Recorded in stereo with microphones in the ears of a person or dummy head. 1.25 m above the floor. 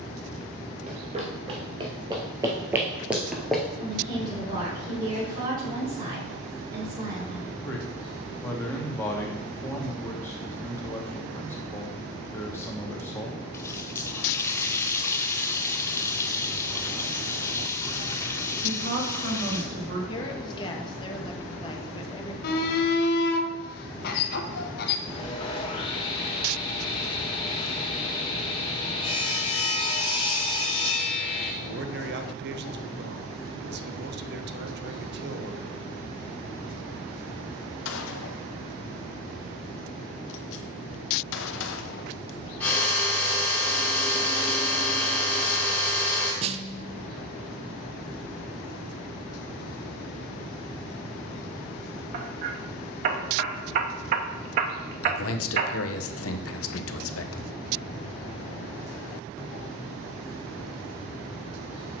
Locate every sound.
0.9 s running footsteps: 40° right (ahead or behind), 2 m; by 3.6 s 5° left (ahead or behind), 1.7 m
3.8 s a woman speaking: 30° right (ahead or behind), 4.5 m
7.6 s a man speaking: 10° left (ahead or behind), 1.2 m
13.5 s a running tap: 15° left (ahead or behind), 0.8 m
18.6 s a woman speaking: 55° right (ahead or behind), 2.0 m
20.1 s a woman speaking: 30° left (ahead or behind), 1.4 m
22.4 s a shout: 65° left (ahead or behind), 1.1 m
25.1 s sawing: 25° left (ahead or behind), 1.2 m
31.6 s a man speaking: 55° right (ahead or behind), 0.9 m
37.9 s a gunshot: 80° left, 0.8 m
42.6 s a drill: 10° left (ahead or behind), 3.5 m
46.4 s a snare drum: 35° right (ahead or behind), 0.5 m
52.1 s hammering: 45° right (ahead or behind), 0.8 m
55.0 s a man speaking: 70° left (ahead or behind), 0.8 m